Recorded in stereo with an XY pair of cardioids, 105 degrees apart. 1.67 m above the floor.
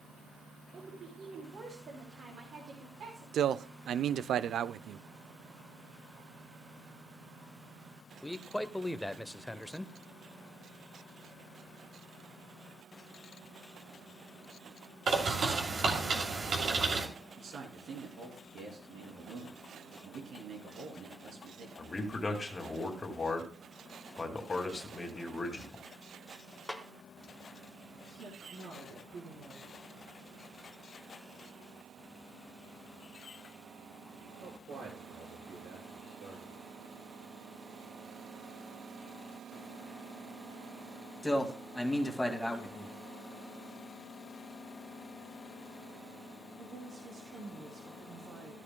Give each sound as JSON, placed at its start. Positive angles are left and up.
{"t": 0.7, "sound": "a woman speaking", "azimuth_deg": -50, "distance_m": 3.0}
{"t": 3.3, "sound": "a man speaking", "azimuth_deg": -60, "distance_m": 0.5}
{"t": 8.2, "sound": "a man speaking", "azimuth_deg": 10, "distance_m": 0.7}
{"t": 15.1, "sound": "a bird", "azimuth_deg": -45, "distance_m": 2.5}
{"t": 17.4, "sound": "a man speaking", "azimuth_deg": -65, "distance_m": 3.0}
{"t": 21.8, "sound": "a man speaking", "azimuth_deg": 30, "distance_m": 2.5}
{"t": 26.7, "sound": "a snare drum", "azimuth_deg": 5, "distance_m": 1.3}
{"t": 28.1, "sound": "a woman speaking", "azimuth_deg": -70, "distance_m": 4.5}
{"t": 34.3, "sound": "a man speaking", "azimuth_deg": -70, "distance_m": 5.5}
{"t": 41.2, "sound": "a man speaking", "azimuth_deg": 10, "distance_m": 2.0}
{"t": 46.6, "sound": "a woman speaking", "azimuth_deg": -50, "distance_m": 2.5}